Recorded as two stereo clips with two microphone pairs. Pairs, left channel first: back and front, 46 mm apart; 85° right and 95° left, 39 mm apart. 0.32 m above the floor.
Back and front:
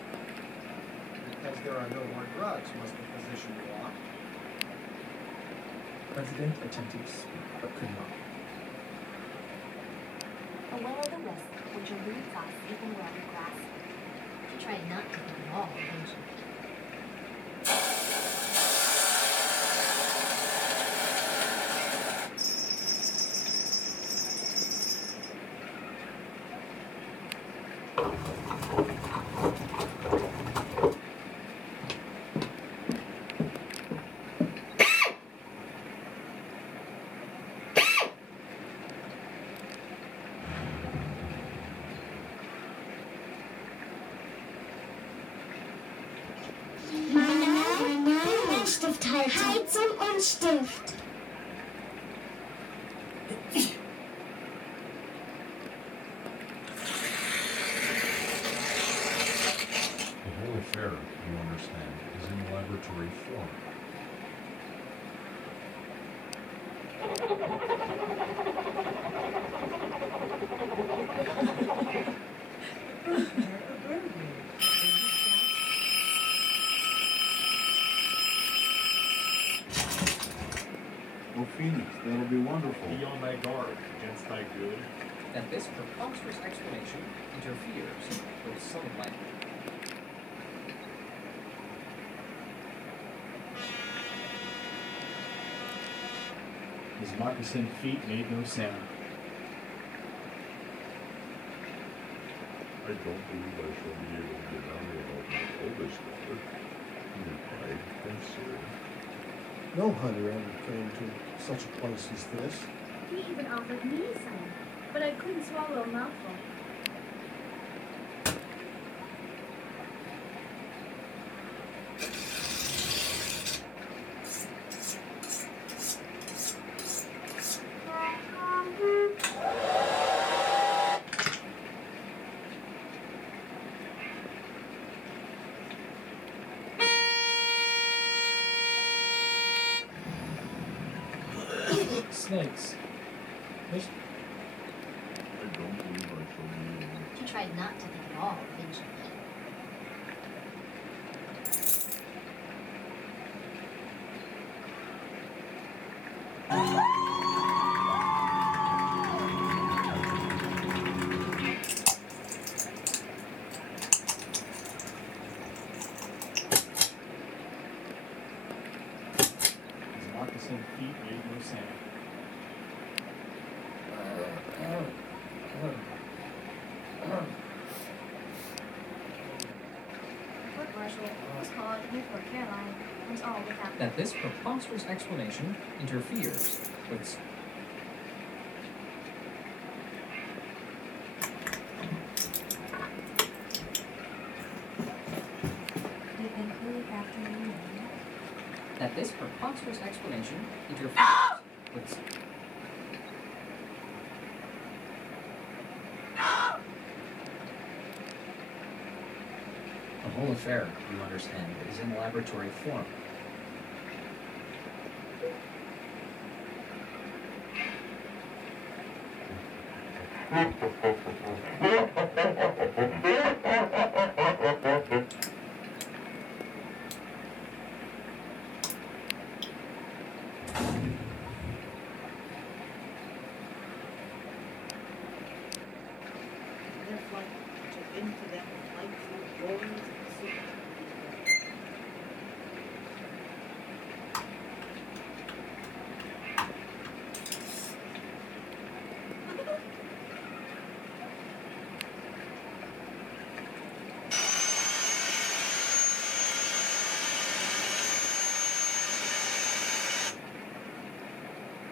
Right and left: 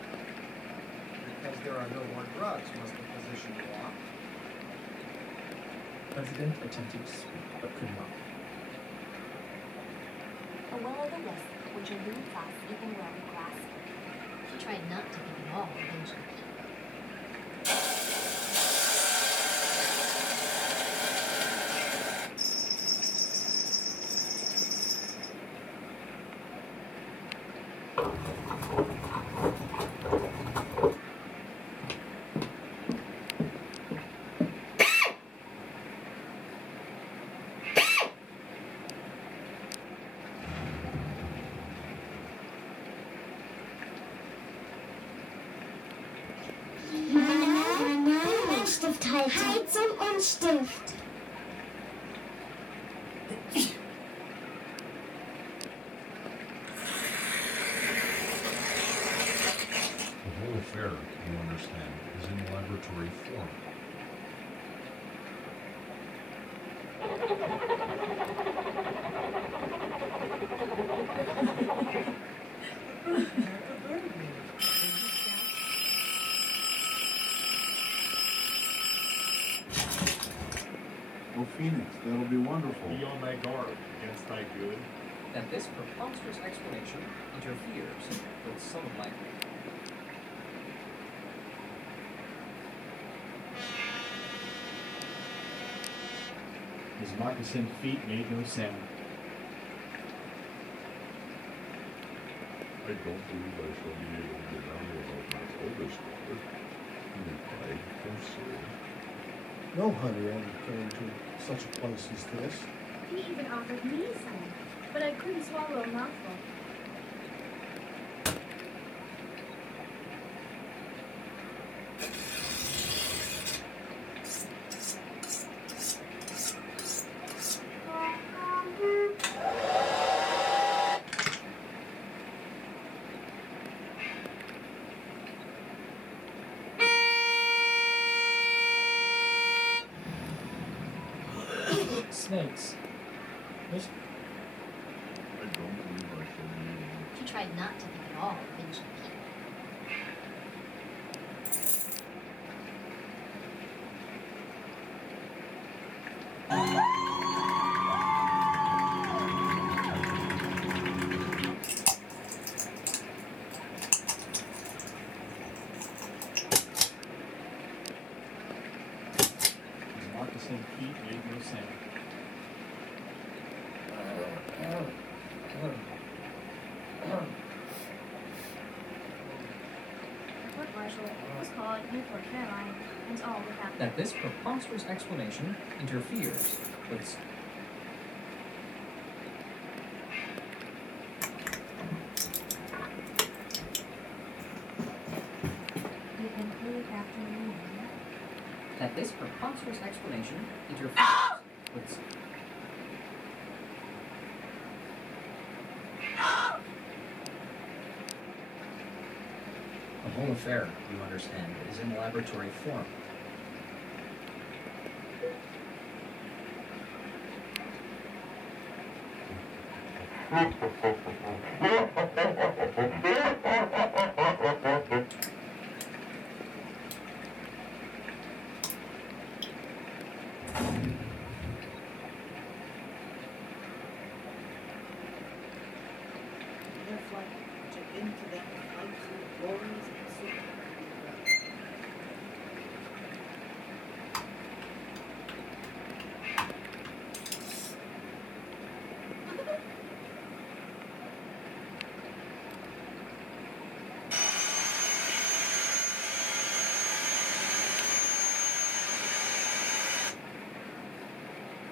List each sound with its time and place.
1.2 s a man speaking: 55° right, 1.0 m
6.2 s a man speaking: 170° left, 1.5 m
10.7 s a woman speaking: straight behind, 1.8 m
14.5 s a woman speaking: 15° left, 1.1 m
17.6 s a hiss: 160° left, 1.3 m
22.4 s a bell: 135° right, 1.2 m
28.0 s breathing: 100° right, 1.3 m
31.8 s footsteps: 70° right, 0.5 m; by 34.5 s 165° right, 1.3 m
34.8 s a drill: 160° right, 0.7 m
40.4 s a whoosh: 155° right, 0.8 m
46.2 s a cupboard door: 115° left, 0.7 m
53.3 s a sneeze: 155° left, 1.7 m
56.6 s tearing paper: 100° left, 0.8 m
60.2 s a man speaking: 170° left, 2 m
67.0 s a zipper: 5° left, 0.9 m
71.2 s a giggle: 90° right, 0.9 m
72.9 s a woman speaking: 145° left, 1.0 m
74.6 s a phone ringing: 165° left, 0.6 m
79.7 s crumpling: 115° right, 1.4 m
81.3 s a man speaking: straight behind, 1.3 m
82.7 s a man speaking: 65° left, 1.2 m
85.3 s a man speaking: 130° right, 1.6 m
88.1 s a snare drum: 110° left, 1.6 m
93.5 s a trumpet: 175° right, 1.6 m
97.0 s a man speaking: 65° left, 1.4 m
102.8 s a man speaking: straight ahead, 1.1 m
109.7 s a man speaking: 80° right, 0.9 m
113.1 s a woman speaking: 155° right, 1.7 m
118.2 s a door slam: 175° right, 1.6 m
122.0 s tearing paper: 110° right, 0.9 m
124.2 s cutlery clinking: 165° right, 1.4 m
127.9 s a flute: 140° right, 1.4 m
129.2 s a hair dryer: 160° left, 1.9 m
131.1 s a crack: straight ahead, 1.3 m
136.8 s a violin: 145° left, 1.2 m
139.9 s a cough: 150° right, 0.9 m
142.1 s a man speaking: straight behind, 0.9 m
145.4 s a man speaking: 175° left, 0.9 m
147.2 s a woman speaking: 150° left, 1.6 m
151.4 s a dropped coin: 100° right, 0.6 m
156.5 s a clap: 175° left, 1.5 m
161.6 s chewing: 105° right, 1.3 m
166.5 s a camera shutter: straight ahead, 1.0 m
169.9 s a man speaking: 165° right, 1.7 m
173.9 s a cough: 70° left, 0.9 m
180.4 s a woman speaking: 130° left, 1.8 m
183.8 s a man speaking: 135° left, 0.8 m
186.2 s a dropped coin: 90° left, 0.6 m
191.2 s crushing: 165° right, 0.5 m
194.4 s running footsteps: 170° right, 0.9 m; by 195.9 s 115° right, 1.0 m
196.1 s a woman speaking: 115° left, 1.8 m
198.8 s a man speaking: 125° right, 1.4 m
201.0 s a scream: 160° right, 1.8 m
206.2 s a scream: 175° right, 2.0 m
210.0 s a man speaking: 150° left, 1.5 m
215.2 s a cowbell: 165° right, 0.7 m
219.3 s laughter: 75° right, 1.4 m
225.1 s crushing: 75° left, 0.6 m
230.4 s a gunshot: 100° right, 1.0 m
236.8 s a man speaking: 10° left, 0.9 m
241.2 s a violin: 165° right, 0.7 m
244.1 s typing on a keyboard: 175° left, 1.4 m
247.1 s tape being pulled: 170° right, 2 m
249.3 s a giggle: 140° left, 0.5 m
254.1 s sawing: 105° left, 0.6 m